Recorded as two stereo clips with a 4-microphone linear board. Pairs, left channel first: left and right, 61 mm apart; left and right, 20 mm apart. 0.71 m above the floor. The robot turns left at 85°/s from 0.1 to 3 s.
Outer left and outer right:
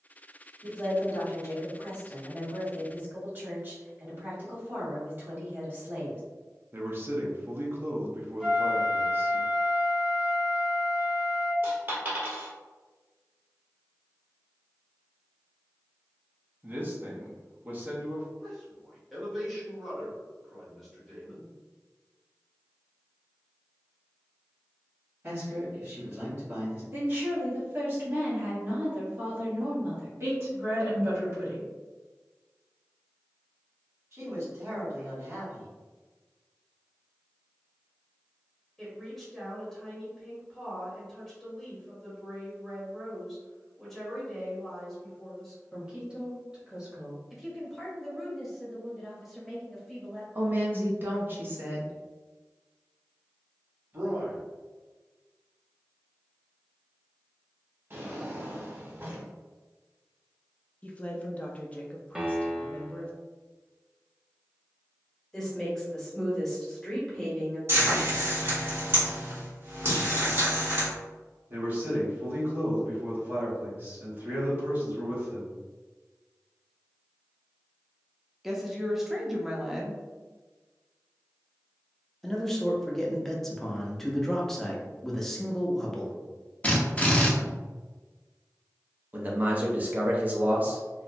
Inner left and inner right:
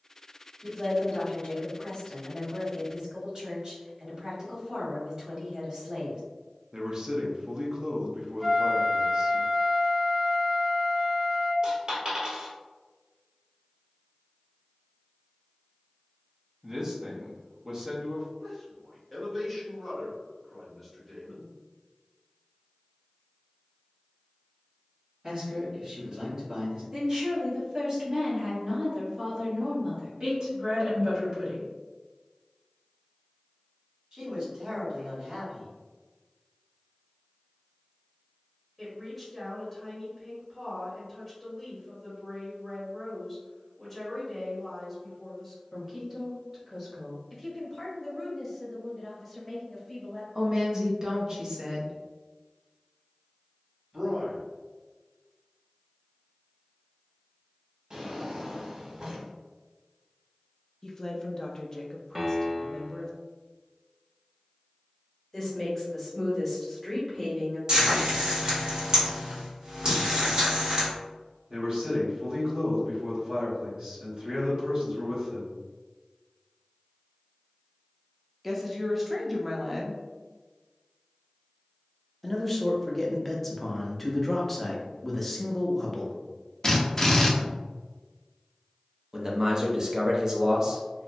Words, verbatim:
His life with Doctor Jacob Preston, a member of the Episcopal Church and a practical farmer with twenty head of slaves. They were sitting fully clothed before the fireplace. This thing was said to have... Listen, boy. Elevation rudder, cried Mister Damon. Ask her if she would like to buy this. Then surely the first man had neither father nor mother. Baked bread and butter pudding. She was terribly unhappy. It reached down a tiny pink paw and touched a leaf of the brave red rose, which every day lies before the school. From Quito to Cusco. If you can pardon the rudeness, said the wounded officer, making a feeble effort. Oh, Manzi, don't, she said. Bribe. He fled from Doctor Jacob Preston, a member of... This makes the smoothest street paving of... They were sitting fully clothed before the fireplace, and three other persons were with them. Guesses you're a stranger, my lad. Another sort for getting bets upon to the drop site with a single wobble. When the miser discovered his loss,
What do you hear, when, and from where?
0.6 s a woman speaking: 160° left, 1.5 m; by 6.2 s 40° right, 1.5 m
6.7 s a man speaking: 40° right (ahead or behind), 0.6 m
8.4 s a flute: 10° right (ahead or behind), 0.6 m
11.6 s a dropped coin: 40° right (ahead or behind), 1.2 m
16.6 s a man speaking: 35° right (ahead or behind), 0.8 m
18.4 s a man speaking: centre (ahead or behind), 1.1 m
25.2 s a man speaking: 30° right (ahead or behind), 1.5 m
26.9 s a woman speaking: 40° right (ahead or behind), 1.3 m
30.2 s a woman speaking: 50° right (ahead or behind), 1.5 m
34.1 s a man speaking: 50° right (ahead or behind), 1.6 m
38.8 s a woman speaking: 5° left (ahead or behind), 1.2 m
45.7 s a woman speaking: 15° right (ahead or behind), 1.3 m
47.3 s a woman speaking: 5° right (ahead or behind), 0.9 m
50.4 s a woman speaking: 35° right (ahead or behind), 0.8 m
53.9 s a man speaking: 45° right (ahead or behind), 1.6 m
57.9 s a drawer: 40° right (ahead or behind), 0.8 m
60.8 s a woman speaking: 25° left (ahead or behind), 0.5 m
62.1 s a piano: 5° right (ahead or behind), 0.5 m
65.3 s a woman speaking: 10° left (ahead or behind), 1.1 m
67.7 s frying: 45° right (ahead or behind), 1.6 m
71.5 s a man speaking: 35° right (ahead or behind), 1.6 m
78.4 s a woman speaking: 5° right (ahead or behind), 0.6 m
82.2 s a man speaking: 5° left (ahead or behind), 0.6 m
86.6 s a drill: 25° left (ahead or behind), 0.6 m
89.1 s a man speaking: 30° right (ahead or behind), 0.6 m